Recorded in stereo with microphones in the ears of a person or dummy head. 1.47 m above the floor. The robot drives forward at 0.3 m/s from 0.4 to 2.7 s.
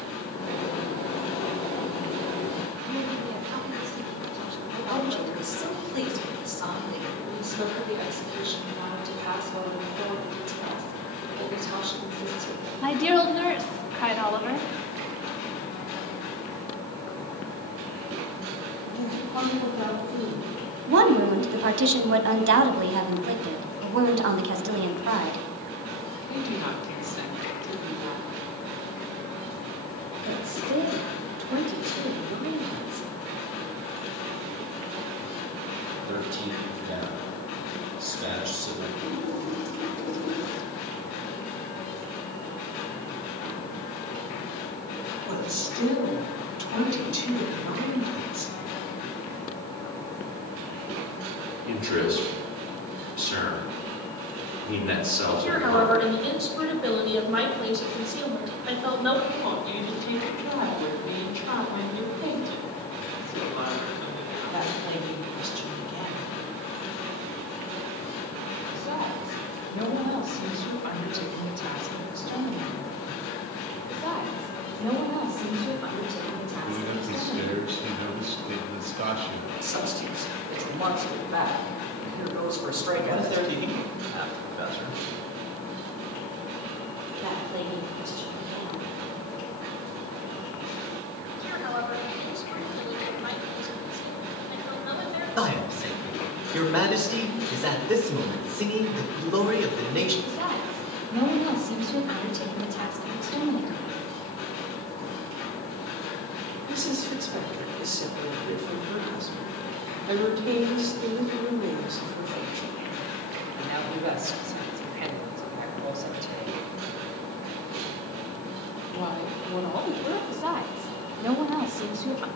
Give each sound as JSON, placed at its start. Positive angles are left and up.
{"t": 2.8, "sound": "a woman speaking", "side_deg": -40, "distance_m": 1.2}
{"t": 4.9, "sound": "a woman speaking", "side_deg": 55, "distance_m": 1.6}
{"t": 7.2, "sound": "a woman speaking", "side_deg": -30, "distance_m": 1.9}
{"t": 12.8, "sound": "a woman speaking", "side_deg": 5, "distance_m": 0.6}
{"t": 18.9, "sound": "a woman speaking", "side_deg": 5, "distance_m": 2.0}
{"t": 20.9, "sound": "a woman speaking", "side_deg": -70, "distance_m": 0.6}
{"t": 26.3, "sound": "a woman speaking", "side_deg": 90, "distance_m": 1.5}
{"t": 30.2, "sound": "a woman speaking", "side_deg": -50, "distance_m": 0.6}
{"t": 36.1, "sound": "a man speaking", "side_deg": -50, "distance_m": 1.9}
{"t": 39.0, "sound": "a splash", "side_deg": 60, "distance_m": 0.9}
{"t": 45.3, "sound": "a woman speaking", "side_deg": 70, "distance_m": 2.5}
{"t": 51.6, "sound": "a man speaking", "side_deg": 45, "distance_m": 2.5}
{"t": 55.3, "sound": "a woman speaking", "side_deg": 0, "distance_m": 2.0}
{"t": 59.3, "sound": "a woman speaking", "side_deg": 70, "distance_m": 2.5}
{"t": 64.5, "sound": "a woman speaking", "side_deg": 25, "distance_m": 3.0}
{"t": 68.7, "sound": "a woman speaking", "side_deg": 40, "distance_m": 1.6}
{"t": 73.9, "sound": "a woman speaking", "side_deg": 0, "distance_m": 1.0}
{"t": 76.6, "sound": "a man speaking", "side_deg": -45, "distance_m": 0.6}
{"t": 79.6, "sound": "a man speaking", "side_deg": -15, "distance_m": 1.5}
{"t": 83.0, "sound": "a man speaking", "side_deg": -30, "distance_m": 1.2}
{"t": 87.2, "sound": "a woman speaking", "side_deg": -15, "distance_m": 1.4}
{"t": 91.3, "sound": "a woman speaking", "side_deg": 80, "distance_m": 2.0}
{"t": 95.4, "sound": "a man speaking", "side_deg": -10, "distance_m": 1.2}
{"t": 100.2, "sound": "a woman speaking", "side_deg": 25, "distance_m": 1.9}
{"t": 106.7, "sound": "a woman speaking", "side_deg": -35, "distance_m": 1.1}
{"t": 113.5, "sound": "a man speaking", "side_deg": -40, "distance_m": 0.7}
{"t": 118.9, "sound": "a woman speaking", "side_deg": 25, "distance_m": 1.0}
{"t": 120.3, "sound": "a woman speaking", "side_deg": -15, "distance_m": 0.5}